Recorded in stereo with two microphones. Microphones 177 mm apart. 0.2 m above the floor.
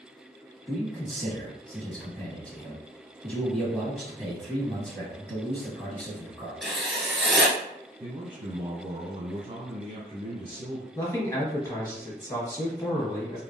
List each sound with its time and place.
0.7 s a man speaking: 5° left (ahead or behind), 1.2 m
6.6 s writing: centre (ahead or behind), 0.9 m
8.0 s a man speaking: 30° right (ahead or behind), 1.8 m
10.9 s a man speaking: 15° left (ahead or behind), 1.0 m